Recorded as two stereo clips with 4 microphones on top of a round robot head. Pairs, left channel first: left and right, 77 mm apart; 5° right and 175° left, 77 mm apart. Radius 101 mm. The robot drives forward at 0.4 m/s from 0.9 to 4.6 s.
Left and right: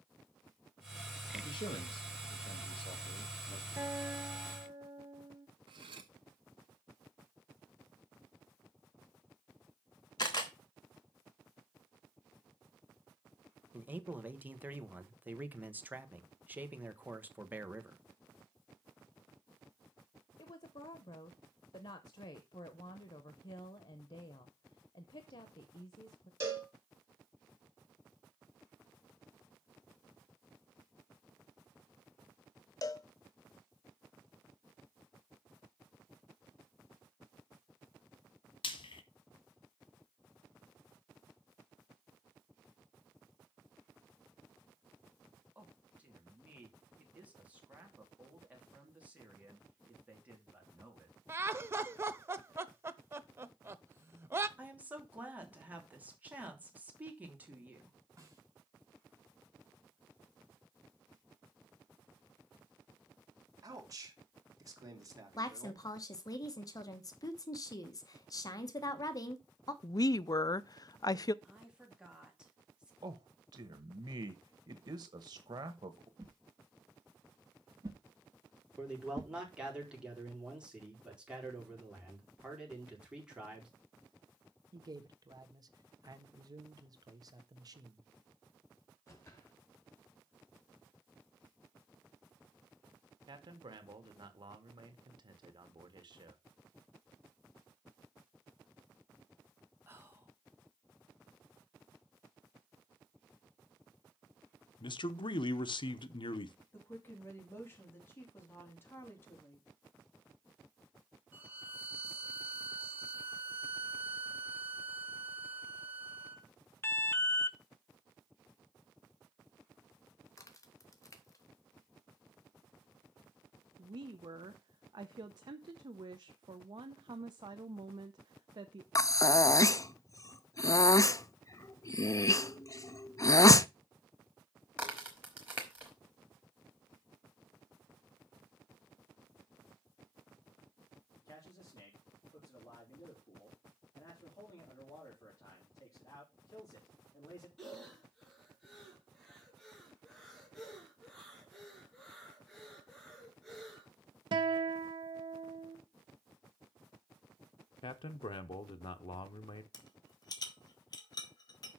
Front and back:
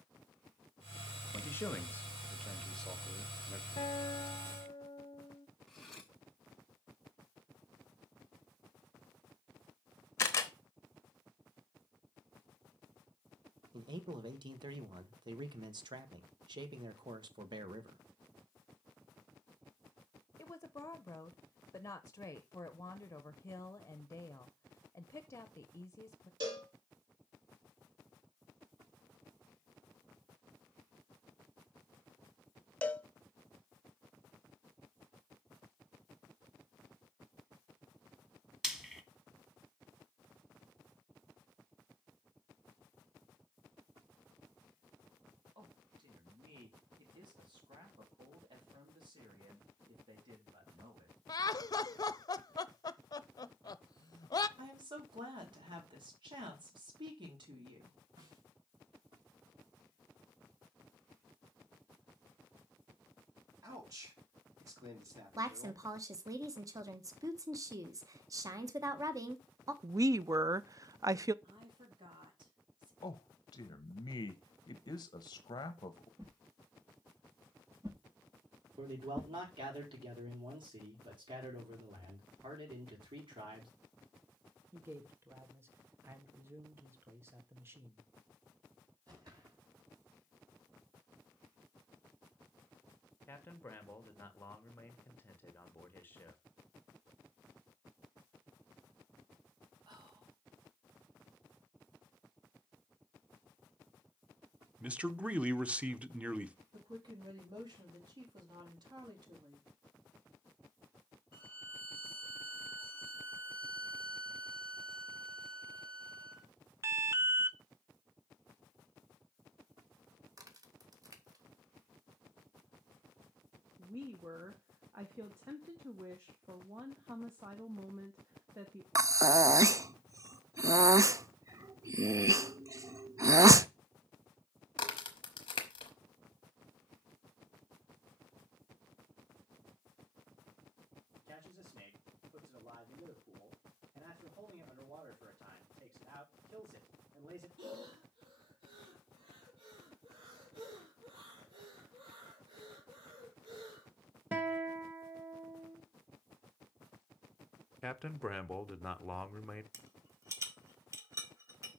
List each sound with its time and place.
1.3 s a man speaking: 55° left, 1.7 m; by 3.7 s 90° left, 1.4 m
3.8 s a guitar: 30° right, 1.0 m; by 5.5 s 45° right, 0.7 m
5.7 s cutlery clinking: 95° right, 0.7 m
10.2 s a camera shutter: 35° left, 0.8 m
13.7 s a man speaking: 160° right, 1.2 m
20.4 s a woman speaking: 55° left, 0.6 m
26.4 s a cowbell: 150° right, 4 m
32.8 s a cowbell: 65° left, 0.8 m
38.6 s frying: 90° left, 1.7 m
45.5 s a man speaking: 165° right, 3.5 m
51.3 s laughter: 35° right, 0.8 m
54.6 s a woman speaking: 160° right, 3 m
58.2 s a snare drum: 140° right, 5 m
63.6 s a man speaking: 135° right, 2.5 m
65.4 s a woman speaking: 130° left, 1.1 m
69.8 s a woman speaking: 130° left, 0.5 m
71.4 s a woman speaking: 170° right, 3 m
73.0 s a man speaking: 45° right, 1.1 m
76.2 s a whoosh: 125° right, 0.9 m
78.8 s a man speaking: 170° right, 4.5 m
84.7 s a man speaking: 125° right, 1.4 m
89.1 s a whoosh: 140° left, 4.5 m
93.3 s a man speaking: 70° right, 1.4 m
99.9 s whispering: 150° right, 1.8 m
104.8 s a man speaking: 100° left, 0.9 m
106.7 s a woman speaking: 150° left, 3.5 m
111.3 s a violin: 160° right, 1.6 m
116.8 s an alarm: 140° left, 1.0 m
120.4 s a crack: 135° left, 1.7 m
123.8 s a woman speaking: 120° right, 0.7 m
128.9 s breathing: 130° left, 0.6 m
134.8 s a crack: 15° right, 0.9 m
141.2 s a man speaking: 140° left, 3.5 m
147.6 s breathing: 175° left, 3 m
154.3 s a guitar: 110° right, 0.7 m
157.8 s a man speaking: 85° left, 0.7 m
159.7 s a rattle: 125° left, 1.7 m